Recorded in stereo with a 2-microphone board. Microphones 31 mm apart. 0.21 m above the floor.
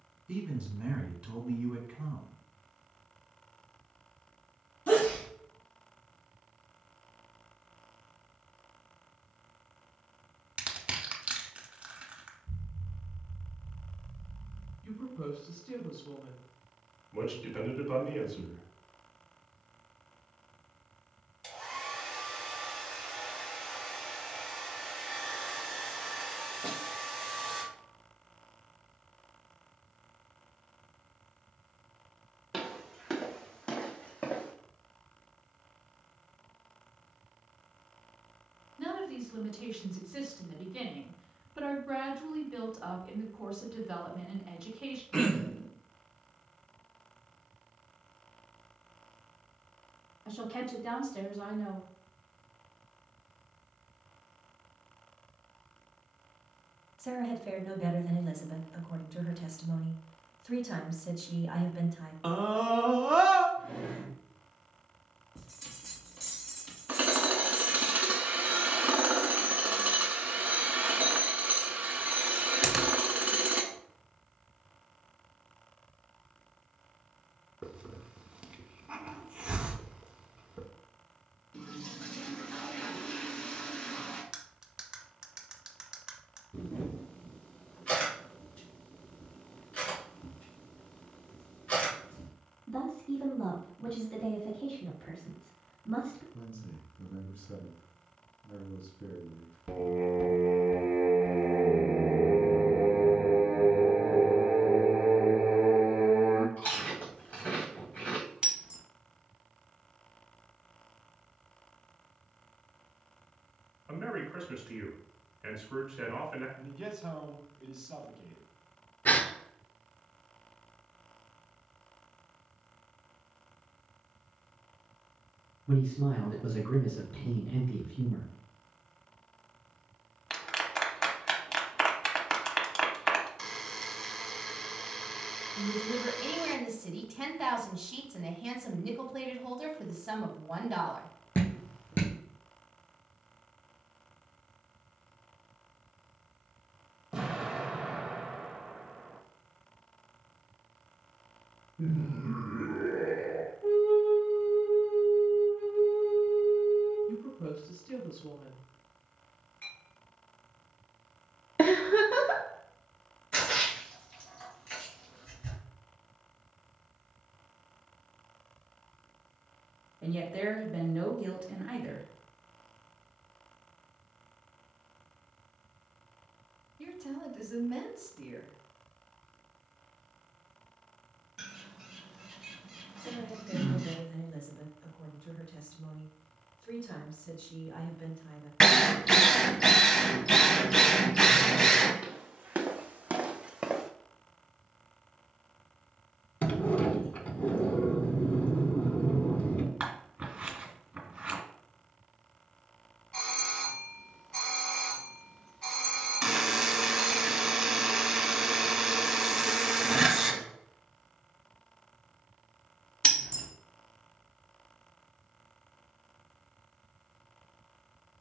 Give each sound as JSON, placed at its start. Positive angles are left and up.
{"t": 0.3, "sound": "a man speaking", "side_deg": -40, "distance_m": 1.8}
{"t": 4.9, "sound": "a sneeze", "side_deg": 60, "distance_m": 2.5}
{"t": 10.6, "sound": "crushing", "side_deg": -45, "distance_m": 0.7}
{"t": 12.5, "sound": "an explosion", "side_deg": -15, "distance_m": 1.2}
{"t": 14.8, "sound": "a woman speaking", "side_deg": 40, "distance_m": 2.5}
{"t": 17.1, "sound": "a man speaking", "side_deg": 0, "distance_m": 1.3}
{"t": 21.4, "sound": "a hair dryer", "side_deg": 20, "distance_m": 1.6}
{"t": 26.6, "sound": "a snare drum", "side_deg": 55, "distance_m": 2.5}
{"t": 32.5, "sound": "footsteps", "side_deg": 0, "distance_m": 1.1}
{"t": 38.8, "sound": "a woman speaking", "side_deg": -25, "distance_m": 1.8}
{"t": 45.1, "sound": "throat clearing", "side_deg": 20, "distance_m": 1.4}
{"t": 50.2, "sound": "a woman speaking", "side_deg": 35, "distance_m": 1.8}
{"t": 57.0, "sound": "a woman speaking", "side_deg": -5, "distance_m": 1.0}
{"t": 62.2, "sound": "a scream", "side_deg": -30, "distance_m": 1.1}
{"t": 63.6, "sound": "a drawer", "side_deg": 40, "distance_m": 1.9}
{"t": 65.3, "sound": "a bell", "side_deg": 5, "distance_m": 1.1}
{"t": 66.9, "sound": "hammering", "side_deg": -70, "distance_m": 0.6}
{"t": 72.6, "sound": "a finger snap", "side_deg": 0, "distance_m": 0.8}
{"t": 77.6, "sound": "a hiss", "side_deg": -40, "distance_m": 0.6}
{"t": 81.5, "sound": "a toilet flushing", "side_deg": 40, "distance_m": 0.8}
{"t": 84.3, "sound": "cutlery clinking", "side_deg": -20, "distance_m": 0.9}
{"t": 86.5, "sound": "a camera shutter", "side_deg": 45, "distance_m": 3.0}
{"t": 92.7, "sound": "a woman speaking", "side_deg": 35, "distance_m": 2.0}
{"t": 96.3, "sound": "a man speaking", "side_deg": 60, "distance_m": 2.0}
{"t": 99.7, "sound": "singing", "side_deg": -40, "distance_m": 0.9}
{"t": 106.6, "sound": "chewing", "side_deg": 50, "distance_m": 2.5}
{"t": 108.4, "sound": "breaking glass", "side_deg": -35, "distance_m": 1.1}
{"t": 113.9, "sound": "a man speaking", "side_deg": -25, "distance_m": 1.7}
{"t": 116.6, "sound": "a man speaking", "side_deg": -20, "distance_m": 1.0}
{"t": 119.0, "sound": "a gasp", "side_deg": 70, "distance_m": 0.5}
{"t": 125.7, "sound": "a man speaking", "side_deg": 40, "distance_m": 1.8}
{"t": 130.3, "sound": "a clap", "side_deg": 20, "distance_m": 0.8}
{"t": 133.4, "sound": "a buzzer", "side_deg": 15, "distance_m": 0.5}
{"t": 135.6, "sound": "a woman speaking", "side_deg": -15, "distance_m": 1.1}
{"t": 141.3, "sound": "dripping", "side_deg": 85, "distance_m": 2.0}
{"t": 147.1, "sound": "an explosion", "side_deg": -25, "distance_m": 1.1}
{"t": 151.8, "sound": "laughter", "side_deg": 50, "distance_m": 2.5}
{"t": 153.6, "sound": "a flute", "side_deg": 75, "distance_m": 2.5}
{"t": 157.1, "sound": "a woman speaking", "side_deg": 50, "distance_m": 2.5}
{"t": 159.6, "sound": "a clink", "side_deg": 65, "distance_m": 1.7}
{"t": 161.6, "sound": "a giggle", "side_deg": 65, "distance_m": 0.8}
{"t": 163.3, "sound": "a splash", "side_deg": 40, "distance_m": 1.9}
{"t": 170.0, "sound": "a woman speaking", "side_deg": -35, "distance_m": 1.2}
{"t": 176.8, "sound": "a woman speaking", "side_deg": -5, "distance_m": 1.1}
{"t": 181.4, "sound": "a bird", "side_deg": -15, "distance_m": 1.2}
{"t": 183.0, "sound": "a woman speaking", "side_deg": 45, "distance_m": 3.0}
{"t": 188.6, "sound": "a drill", "side_deg": 20, "distance_m": 0.5}
{"t": 192.0, "sound": "footsteps", "side_deg": -60, "distance_m": 0.8}
{"t": 196.4, "sound": "a sliding door", "side_deg": 55, "distance_m": 0.6}
{"t": 199.8, "sound": "scissors", "side_deg": -40, "distance_m": 1.9}
{"t": 203.1, "sound": "a doorbell", "side_deg": 30, "distance_m": 1.8}
{"t": 206.2, "sound": "a buzzer", "side_deg": -15, "distance_m": 0.7}
{"t": 213.0, "sound": "breaking glass", "side_deg": 35, "distance_m": 1.6}